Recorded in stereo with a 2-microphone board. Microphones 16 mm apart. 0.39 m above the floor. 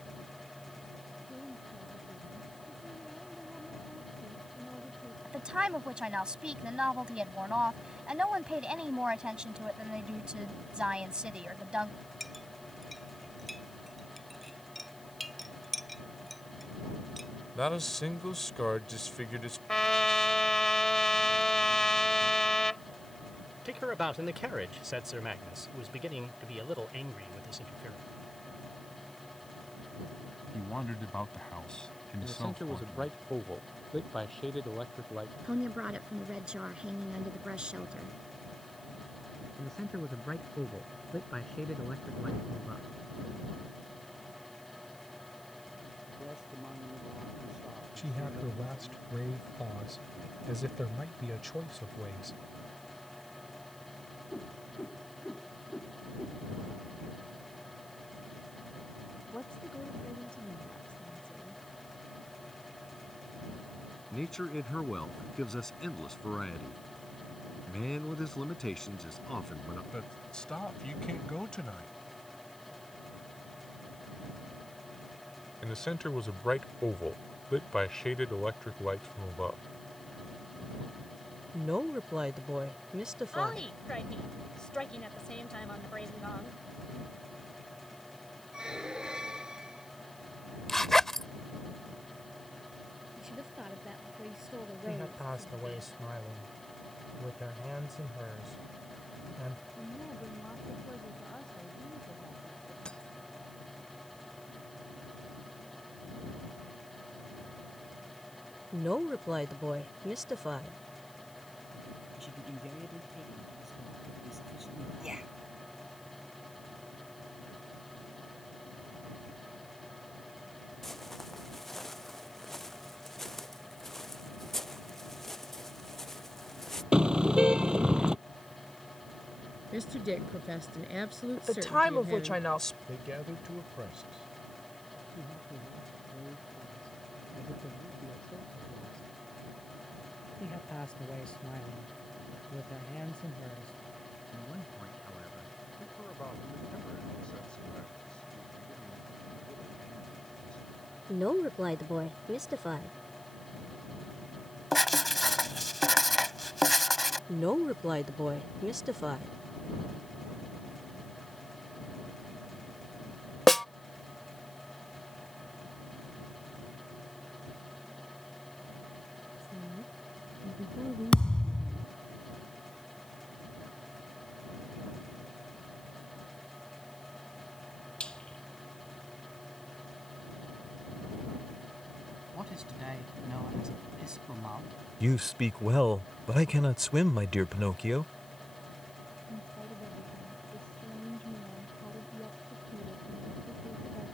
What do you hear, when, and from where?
1.3 s a woman speaking: 5° left (ahead or behind)
5.2 s a woman speaking: 70° right (ahead or behind)
12.2 s a clink: centre (ahead or behind)
17.6 s a man speaking: 20° left (ahead or behind)
19.7 s a trumpet: 30° left (ahead or behind)
23.6 s a man speaking: 20° right (ahead or behind)
30.5 s a man speaking: 50° left (ahead or behind)
32.2 s a man speaking: 10° left (ahead or behind)
35.4 s a woman speaking: 75° right (ahead or behind)
39.6 s a man speaking: 25° left (ahead or behind)
46.1 s a man speaking: 40° right (ahead or behind)
48.0 s a man speaking: 5° left (ahead or behind)
54.3 s a whoosh: 65° left (ahead or behind)
59.3 s a woman speaking: 85° left
64.1 s a man speaking: 25° left (ahead or behind)
69.9 s a man speaking: 60° left (ahead or behind)
75.6 s a man speaking: 35° left (ahead or behind)
81.5 s a woman speaking: 40° right (ahead or behind)
83.3 s a woman speaking: 55° left (ahead or behind)
88.5 s a squeak: 55° right (ahead or behind)
90.7 s a zipper: 25° left (ahead or behind)
93.2 s a woman speaking: 30° right (ahead or behind)
94.9 s a man speaking: 10° right (ahead or behind)
99.8 s a woman speaking: 50° left (ahead or behind)
102.8 s breaking glass: 85° left
108.7 s a woman speaking: 15° right (ahead or behind)
112.2 s a man speaking: 15° right (ahead or behind)
115.0 s a man speaking: 40° right (ahead or behind)
120.8 s footsteps: 15° left (ahead or behind); by 126.8 s 20° left (ahead or behind)
126.9 s a car horn: 65° right (ahead or behind)
129.7 s a woman speaking: 15° right (ahead or behind)
131.4 s a woman speaking: 35° left (ahead or behind)
132.9 s a man speaking: 45° right (ahead or behind)
135.1 s a man speaking: 85° left
140.4 s a man speaking: 80° left
144.3 s a man speaking: 30° left (ahead or behind)
145.8 s a man speaking: 75° left (ahead or behind)
151.1 s a woman speaking: 20° right (ahead or behind)
154.7 s writing: 10° left (ahead or behind)
157.3 s a woman speaking: 15° right (ahead or behind)
163.5 s a snare drum: 15° left (ahead or behind)
169.4 s a woman speaking: 15° right (ahead or behind)
171.1 s a thud: 70° left (ahead or behind)
178.0 s frying: 85° left
182.3 s a man speaking: 50° right (ahead or behind)
185.0 s a man speaking: 20° right (ahead or behind)
189.3 s a woman speaking: 80° left